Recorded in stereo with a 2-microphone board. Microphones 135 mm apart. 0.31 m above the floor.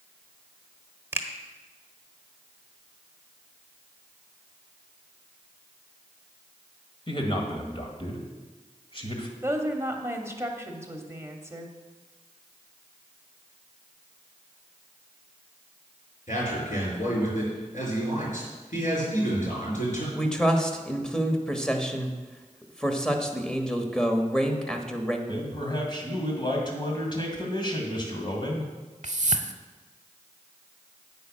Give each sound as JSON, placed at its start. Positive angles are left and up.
{"t": 1.1, "sound": "a finger snap", "side_deg": -20, "distance_m": 1.0}
{"t": 7.1, "sound": "a man speaking", "side_deg": 40, "distance_m": 1.7}
{"t": 9.4, "sound": "a woman speaking", "side_deg": -20, "distance_m": 1.3}
{"t": 16.3, "sound": "a man speaking", "side_deg": 70, "distance_m": 5.0}
{"t": 20.1, "sound": "a man speaking", "side_deg": 5, "distance_m": 1.0}
{"t": 25.3, "sound": "a man speaking", "side_deg": 35, "distance_m": 2.5}
{"t": 29.0, "sound": "a whoosh", "side_deg": -60, "distance_m": 0.6}